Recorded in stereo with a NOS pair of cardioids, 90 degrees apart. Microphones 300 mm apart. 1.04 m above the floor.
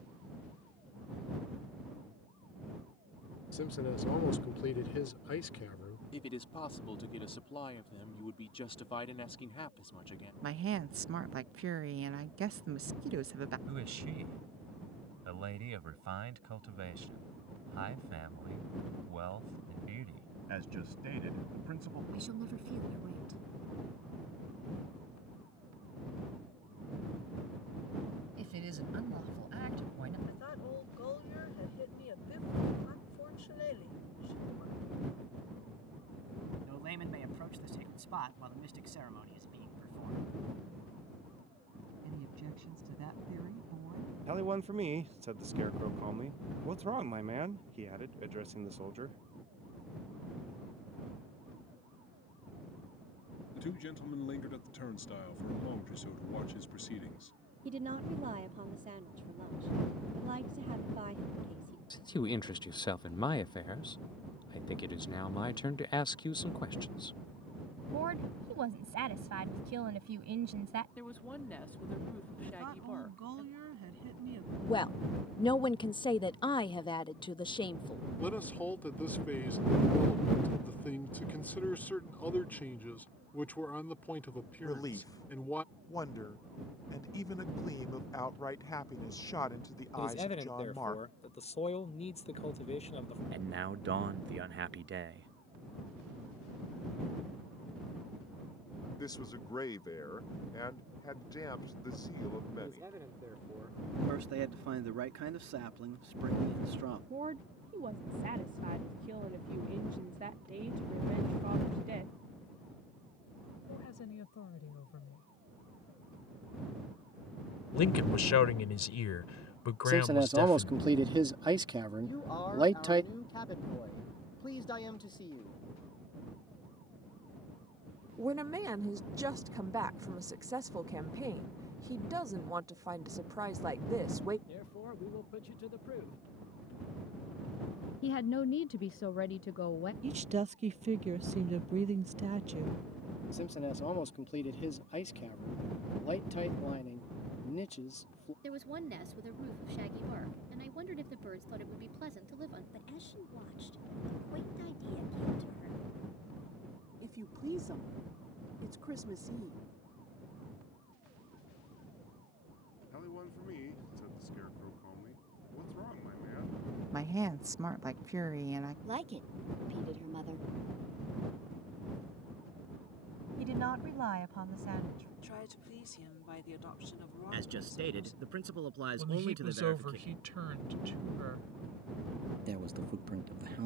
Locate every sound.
3.5 s a man speaking: 55° left
6.1 s a man speaking: 15° left
10.4 s a woman speaking: 50° right
13.7 s a man speaking: 70° right
20.5 s a man speaking: 65° right
22.1 s a woman speaking: 65° right
28.4 s a woman speaking: 55° right
30.3 s a woman speaking: 65° left
36.7 s a man speaking: 70° right
42.0 s a woman speaking: 65° right
44.3 s a man speaking: 20° right
53.5 s a man speaking: 40° left
57.6 s a woman speaking: 25° right
61.9 s a man speaking: 15° left
67.9 s a woman speaking: 65° right
71.0 s a woman speaking: 5° left
72.5 s a woman speaking: 70° right
74.6 s a woman speaking: 15° left
78.2 s a man speaking: 5° left
84.6 s a man speaking: 10° left
90.0 s a man speaking: 20° left
93.3 s a man speaking: 40° right
99.0 s a man speaking: 15° left
102.6 s a man speaking: 10° right
104.1 s a man speaking: 65° right
107.1 s a woman speaking: 25° right
113.7 s a woman speaking: 60° left
117.7 s a man speaking: 60° left
119.8 s a man speaking: 15° right
122.0 s a man speaking: 15° left
128.2 s a woman speaking: 10° right
134.5 s a man speaking: 60° left
138.0 s a woman speaking: 45° left
140.0 s a woman speaking: 25° right
143.3 s a man speaking: 20° left
148.4 s a woman speaking: 35° right
152.7 s a woman speaking: 35° left
157.0 s a woman speaking: 10° right
162.9 s a man speaking: 50° left
166.9 s a woman speaking: 10° right
168.8 s a woman speaking: 20° right
173.4 s a woman speaking: 65° right
175.2 s a woman speaking: 65° left
177.3 s a man speaking: 70° right
179.0 s a woman speaking: 65° right
182.5 s a man speaking: 30° right